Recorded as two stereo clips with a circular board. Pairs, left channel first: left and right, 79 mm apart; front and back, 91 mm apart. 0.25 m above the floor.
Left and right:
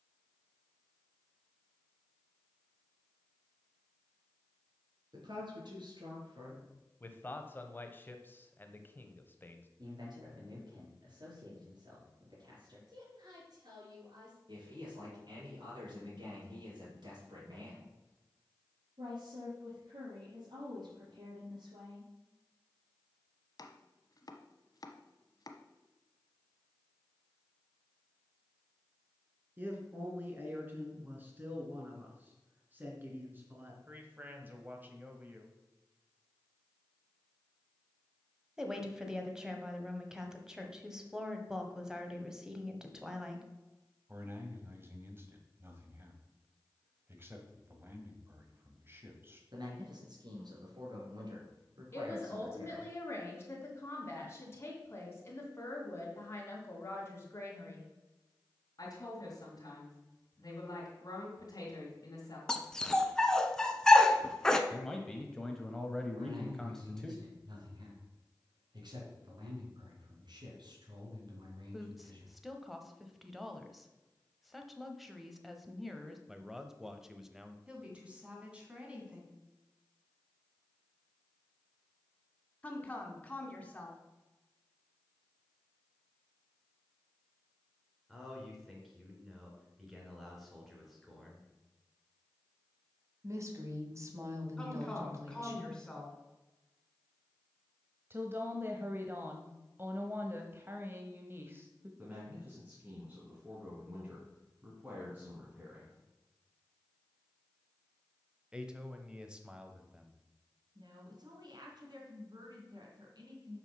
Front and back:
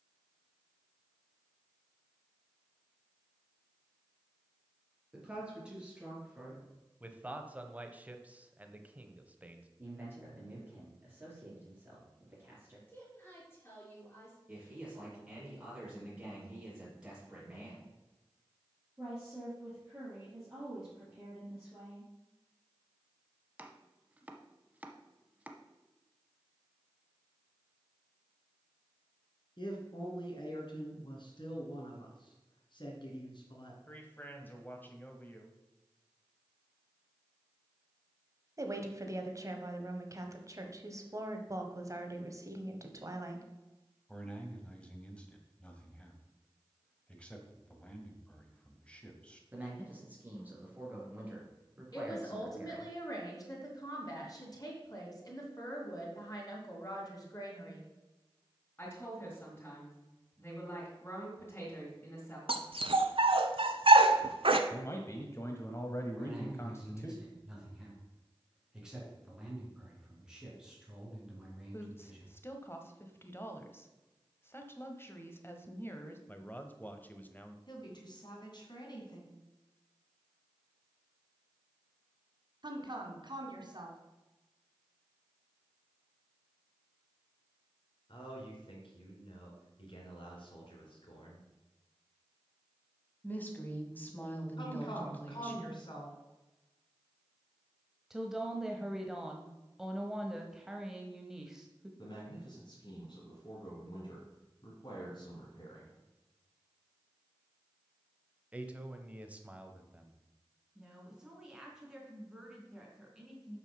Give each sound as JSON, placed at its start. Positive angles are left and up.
{"t": 5.1, "sound": "a woman speaking", "azimuth_deg": -100, "distance_m": 4.0}
{"t": 7.0, "sound": "a man speaking", "azimuth_deg": 120, "distance_m": 1.0}
{"t": 9.8, "sound": "a man speaking", "azimuth_deg": -115, "distance_m": 5.0}
{"t": 12.9, "sound": "a woman speaking", "azimuth_deg": -65, "distance_m": 4.0}
{"t": 14.5, "sound": "a man speaking", "azimuth_deg": -100, "distance_m": 5.0}
{"t": 19.0, "sound": "a woman speaking", "azimuth_deg": -110, "distance_m": 4.0}
{"t": 23.6, "sound": "chopping", "azimuth_deg": 110, "distance_m": 1.0}
{"t": 29.6, "sound": "a man speaking", "azimuth_deg": -25, "distance_m": 2.5}
{"t": 33.9, "sound": "a man speaking", "azimuth_deg": -50, "distance_m": 1.6}
{"t": 38.6, "sound": "a woman speaking", "azimuth_deg": -165, "distance_m": 1.3}
{"t": 44.1, "sound": "a man speaking", "azimuth_deg": -65, "distance_m": 1.7}
{"t": 49.5, "sound": "a man speaking", "azimuth_deg": -110, "distance_m": 3.5}
{"t": 51.9, "sound": "a woman speaking", "azimuth_deg": 40, "distance_m": 3.0}
{"t": 58.8, "sound": "a woman speaking", "azimuth_deg": 65, "distance_m": 3.0}
{"t": 62.5, "sound": "a dog barking", "azimuth_deg": 170, "distance_m": 0.8}
{"t": 64.7, "sound": "a man speaking", "azimuth_deg": 10, "distance_m": 1.0}
{"t": 66.2, "sound": "a man speaking", "azimuth_deg": -100, "distance_m": 3.5}
{"t": 71.7, "sound": "a woman speaking", "azimuth_deg": -5, "distance_m": 1.2}
{"t": 76.3, "sound": "a man speaking", "azimuth_deg": -15, "distance_m": 0.9}
{"t": 77.7, "sound": "a woman speaking", "azimuth_deg": -20, "distance_m": 2.5}
{"t": 82.6, "sound": "a woman speaking", "azimuth_deg": 160, "distance_m": 1.9}
{"t": 88.1, "sound": "a man speaking", "azimuth_deg": 0, "distance_m": 3.5}
{"t": 93.2, "sound": "a woman speaking", "azimuth_deg": -60, "distance_m": 1.8}
{"t": 94.6, "sound": "a woman speaking", "azimuth_deg": 10, "distance_m": 3.0}
{"t": 98.1, "sound": "a woman speaking", "azimuth_deg": -100, "distance_m": 1.1}
{"t": 102.0, "sound": "a man speaking", "azimuth_deg": -25, "distance_m": 2.5}
{"t": 108.5, "sound": "a man speaking", "azimuth_deg": -140, "distance_m": 1.0}
{"t": 110.8, "sound": "a woman speaking", "azimuth_deg": -95, "distance_m": 3.0}